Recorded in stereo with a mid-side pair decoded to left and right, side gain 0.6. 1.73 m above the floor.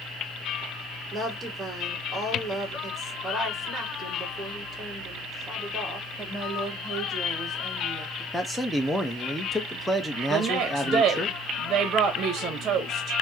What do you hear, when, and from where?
1.1 s a woman speaking: 5° right, 2.5 m
3.2 s a woman speaking: straight ahead, 2 m
6.2 s a woman speaking: 10° right, 2.5 m
8.3 s a man speaking: 5° left, 1.0 m
10.3 s a woman speaking: 45° right, 0.9 m